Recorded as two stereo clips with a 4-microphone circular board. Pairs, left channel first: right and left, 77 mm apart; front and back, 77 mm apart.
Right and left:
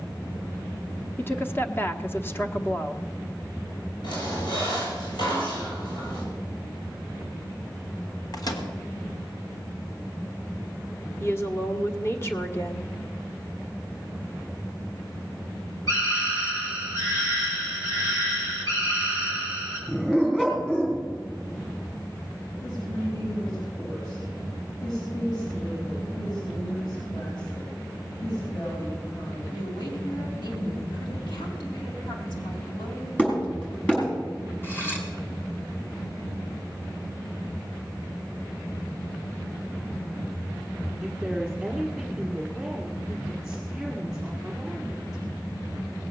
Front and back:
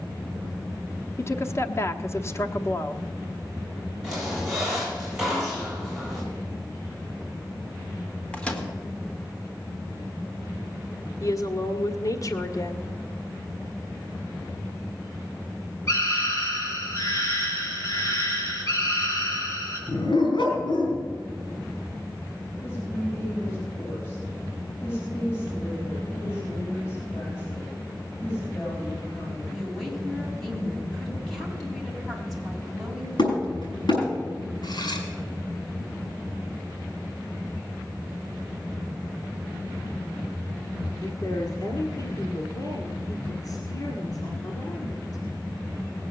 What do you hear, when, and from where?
1.2 s a woman speaking: 40° right, 0.9 m
4.0 s a squeak: 95° right, 8 m
8.3 s a microwave: 75° right, 1.7 m
11.2 s a woman speaking: 35° right, 1.6 m
15.9 s a scream: 55° right, 5 m
19.9 s a dog barking: 15° right, 3.5 m
22.6 s a woman speaking: 60° right, 4.5 m
29.5 s a woman speaking: 90° right, 3.5 m
33.2 s hammering: 20° right, 6.5 m
34.6 s cutlery clinking: 30° right, 3 m
41.0 s a woman speaking: 5° left, 1.7 m